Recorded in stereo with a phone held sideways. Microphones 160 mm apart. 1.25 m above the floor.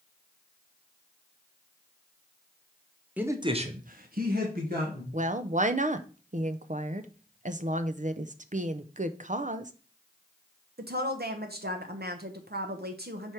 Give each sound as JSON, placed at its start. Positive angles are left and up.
{"t": 3.2, "sound": "a man speaking", "side_deg": -10, "distance_m": 0.9}
{"t": 5.1, "sound": "a woman speaking", "side_deg": -50, "distance_m": 0.5}
{"t": 10.8, "sound": "a woman speaking", "side_deg": -80, "distance_m": 0.8}